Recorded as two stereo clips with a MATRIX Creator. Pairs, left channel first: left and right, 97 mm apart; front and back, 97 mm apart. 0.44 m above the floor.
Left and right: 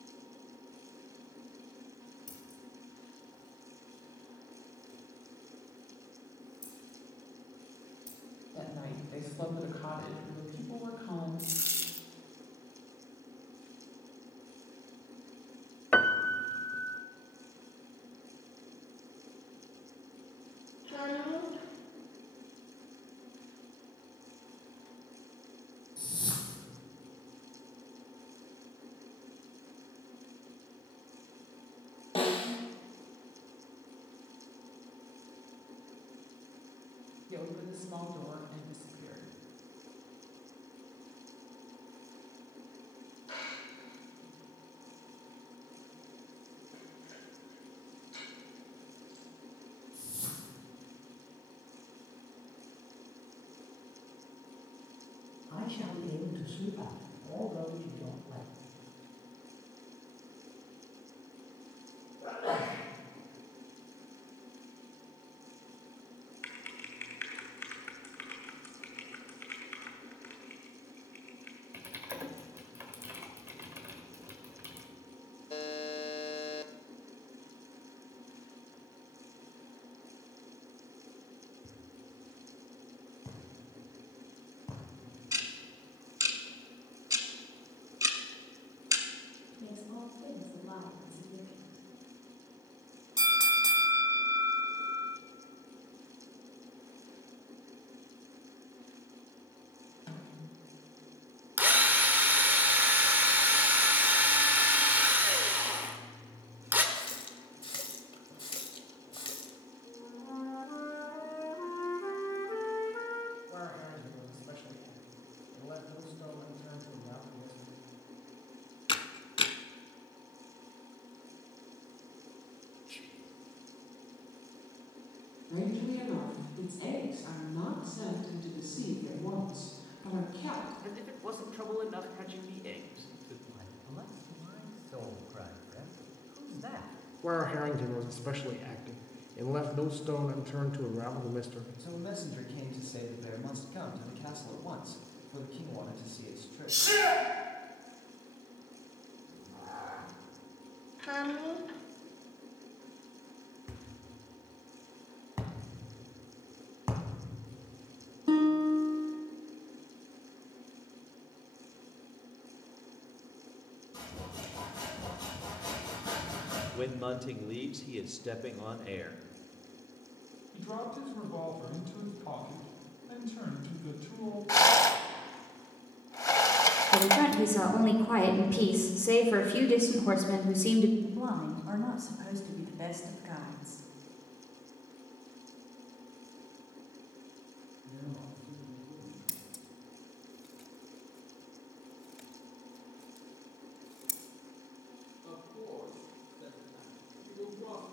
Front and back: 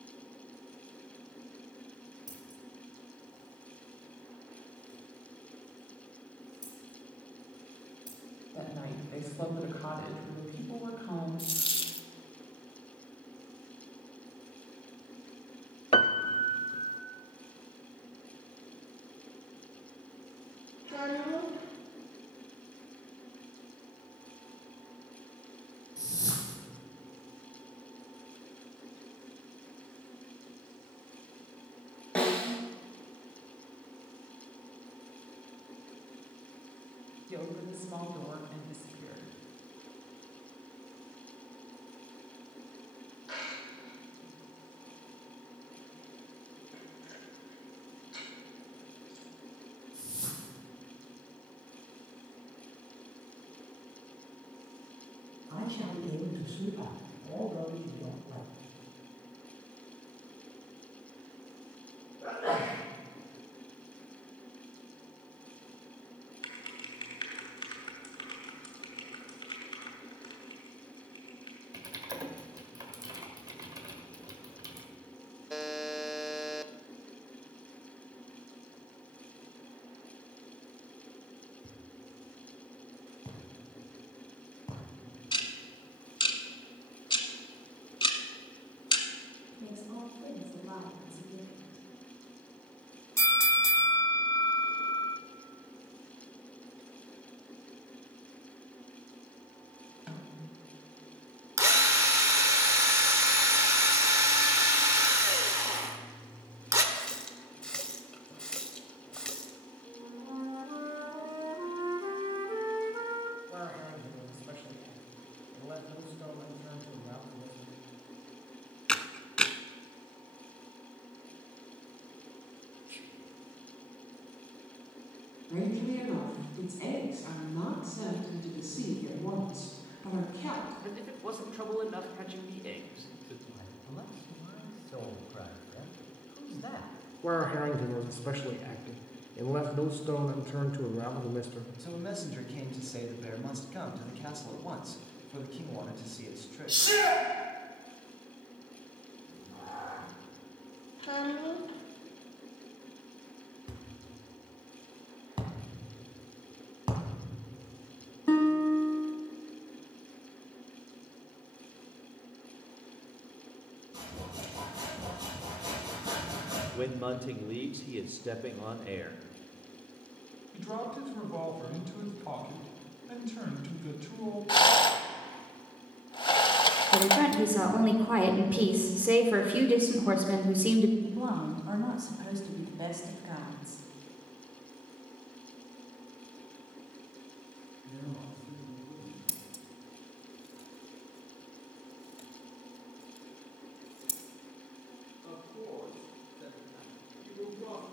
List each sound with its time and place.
2.3 s scissors: 130° left, 5 m
8.5 s a woman speaking: 55° left, 2.5 m
11.4 s a dropped coin: 25° right, 0.7 m
15.9 s a piano: 20° left, 0.6 m
20.8 s a child speaking: 65° left, 7 m
26.0 s a whoosh: 55° left, 4.5 m
32.1 s a snare drum: 75° left, 2 m
37.3 s a woman speaking: 115° right, 2.5 m
43.3 s a dropped coin: 90° left, 6.5 m
49.9 s a whoosh: 80° left, 6 m
55.5 s a man speaking: 130° left, 5 m
62.2 s a sneeze: 70° left, 6 m
66.4 s typing on a keyboard: 30° left, 2.5 m
71.7 s typing on a keyboard: 145° right, 1.5 m
75.5 s a buzzer: 95° left, 0.5 m
81.6 s a thud: 55° left, 3.5 m
85.3 s ticking: 35° right, 1.4 m
89.5 s a woman speaking: 115° left, 6 m
93.2 s a bell: 55° right, 1.4 m
100.1 s a snare drum: 95° left, 2 m
101.6 s a drill: 145° right, 1.3 m
106.9 s a running tap: 80° left, 1.1 m
109.8 s a flute: 145° left, 1.4 m
113.5 s a man speaking: 115° left, 3 m
118.9 s a camera shutter: 80° left, 0.6 m
122.9 s whispering: 175° left, 0.9 m
125.5 s a woman speaking: 60° left, 3 m
130.8 s a man speaking: 130° right, 1.3 m
133.5 s a man speaking: 40° right, 2 m
137.2 s a man speaking: 15° left, 0.9 m
141.8 s a man speaking: 90° left, 2.5 m
146.7 s a shout: 140° right, 5.5 m
149.2 s a cat meowing: 110° right, 5 m
151.0 s a child speaking: 5° right, 1.5 m
153.7 s a thud: 150° right, 1.8 m
158.3 s a guitar: 65° right, 2.0 m
163.9 s sawing: 130° left, 4 m
166.7 s a man speaking: 165° right, 0.9 m
170.5 s a man speaking: 95° left, 3.5 m
174.5 s a rattle: 35° left, 0.6 m
176.9 s a woman speaking: 125° left, 1.3 m
181.0 s a woman speaking: 140° right, 2.5 m
187.8 s a man speaking: 90° right, 4 m
189.3 s scissors: straight ahead, 1.0 m
195.2 s a woman speaking: 105° left, 7 m